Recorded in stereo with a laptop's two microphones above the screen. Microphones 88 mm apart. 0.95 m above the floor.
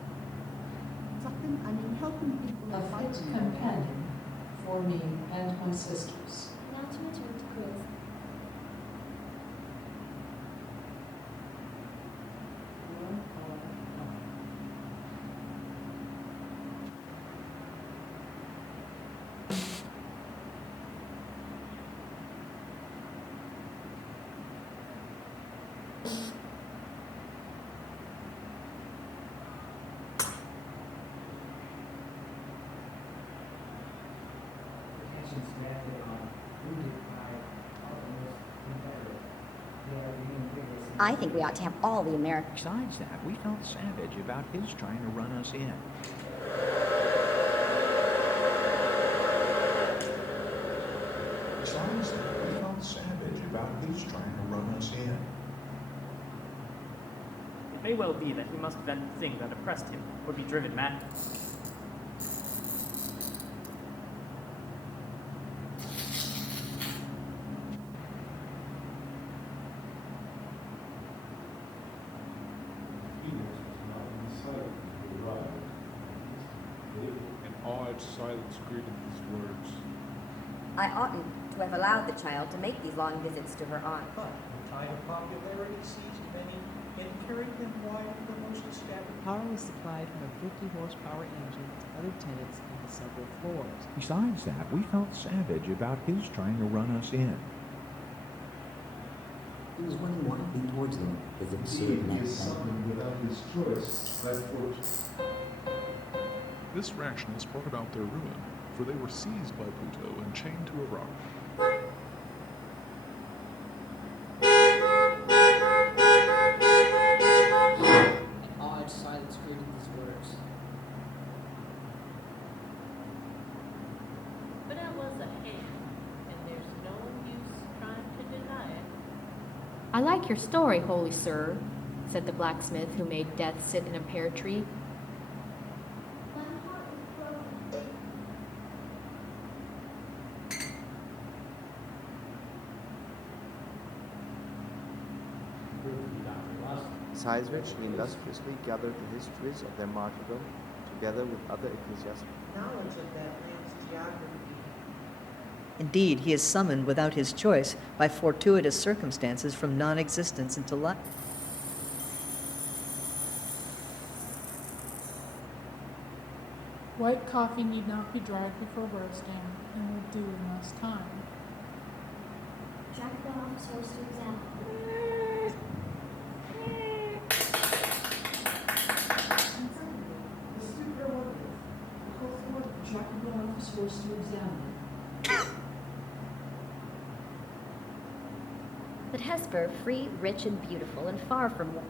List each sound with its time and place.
1.2 s a woman speaking: 30° right (ahead or behind), 1.2 m
2.7 s a woman speaking: 85° left, 6 m
6.6 s a woman speaking: 70° left (ahead or behind), 3.5 m
12.8 s a woman speaking: 60° left (ahead or behind), 9.5 m
19.5 s a snare drum: centre (ahead or behind), 0.6 m
26.1 s a snare drum: 55° left (ahead or behind), 1.2 m
30.2 s breaking glass: 40° left (ahead or behind), 1.9 m
34.9 s a man speaking: 85° left, 5 m
41.0 s a woman speaking: 10° right (ahead or behind), 1.2 m
42.5 s a man speaking: 15° left (ahead or behind), 0.9 m
46.0 s a hair dryer: 25° left (ahead or behind), 4.5 m
51.6 s a man speaking: 50° left (ahead or behind), 3.5 m
57.7 s a man speaking: 30° left (ahead or behind), 1.4 m
61.0 s a camera shutter: 20° right (ahead or behind), 5.5 m
65.8 s tearing paper: 15° left (ahead or behind), 5.5 m
73.0 s a man speaking: 85° left, 8 m
77.4 s a man speaking: 10° right (ahead or behind), 0.7 m
80.8 s a woman speaking: 30° left (ahead or behind), 1.4 m
84.2 s a man speaking: 35° left (ahead or behind), 4.5 m
89.2 s a woman speaking: 10° left (ahead or behind), 0.9 m
94.0 s a man speaking: 25° right (ahead or behind), 0.5 m
99.8 s a man speaking: 60° left (ahead or behind), 2.5 m
101.5 s a man speaking: 55° left (ahead or behind), 8.5 m
103.8 s a camera shutter: 45° left (ahead or behind), 4.5 m
105.2 s a piano: 65° left (ahead or behind), 4 m
106.7 s a man speaking: 5° left (ahead or behind), 0.5 m
111.6 s a car horn: 55° left (ahead or behind), 8.5 m
118.4 s a man speaking: 75° left (ahead or behind), 3 m
124.7 s a woman speaking: 20° left (ahead or behind), 3.5 m
129.9 s a woman speaking: 15° left (ahead or behind), 1.2 m
136.3 s a woman speaking: 70° left (ahead or behind), 4.5 m
137.7 s a cowbell: 45° left (ahead or behind), 4 m
140.5 s a clink: 10° right (ahead or behind), 1.6 m
145.7 s a man speaking: 75° left (ahead or behind), 3 m
147.1 s a man speaking: 45° right (ahead or behind), 0.6 m
152.4 s a woman speaking: 35° right (ahead or behind), 3.5 m
155.8 s a man speaking: 5° right (ahead or behind), 0.7 m
161.0 s keys jangling: 55° left (ahead or behind), 2 m
167.0 s a woman speaking: 60° left (ahead or behind), 1.4 m
172.9 s a woman speaking: 20° right (ahead or behind), 4.5 m
174.4 s a cat meowing: 30° right (ahead or behind), 1.4 m
177.3 s a clap: 20° left (ahead or behind), 1.9 m
179.6 s a woman speaking: 50° left (ahead or behind), 8 m
182.8 s a woman speaking: 75° left (ahead or behind), 10 m
185.2 s a cough: 5° right (ahead or behind), 1.2 m
189.1 s a woman speaking: 15° left (ahead or behind), 1.2 m